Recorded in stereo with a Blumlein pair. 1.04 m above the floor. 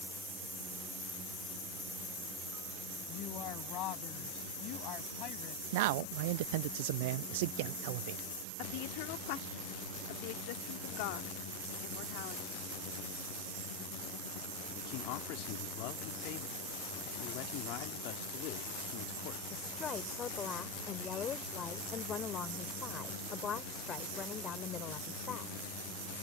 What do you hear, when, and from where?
3.1 s a woman speaking: 40° left
5.7 s a man speaking: 50° right
8.6 s a woman speaking: 45° left
14.7 s a man speaking: 40° left
19.5 s a woman speaking: 25° left